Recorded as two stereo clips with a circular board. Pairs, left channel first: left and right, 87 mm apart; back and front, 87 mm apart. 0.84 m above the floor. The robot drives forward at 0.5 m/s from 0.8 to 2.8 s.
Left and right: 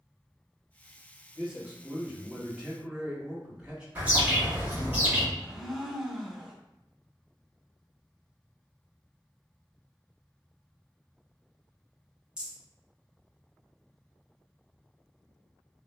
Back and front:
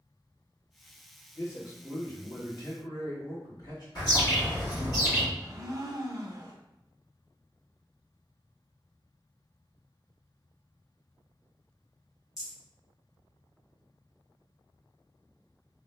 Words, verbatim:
This exclusion, whether temporary or perpetual.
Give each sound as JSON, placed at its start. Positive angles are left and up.
{"t": 1.4, "sound": "a man speaking", "azimuth_deg": -165, "distance_m": 1.1}
{"t": 4.0, "sound": "a bird", "azimuth_deg": -160, "distance_m": 1.2}
{"t": 5.4, "sound": "a blender", "azimuth_deg": -10, "distance_m": 0.5}
{"t": 12.4, "sound": "a rattle", "azimuth_deg": -165, "distance_m": 1.0}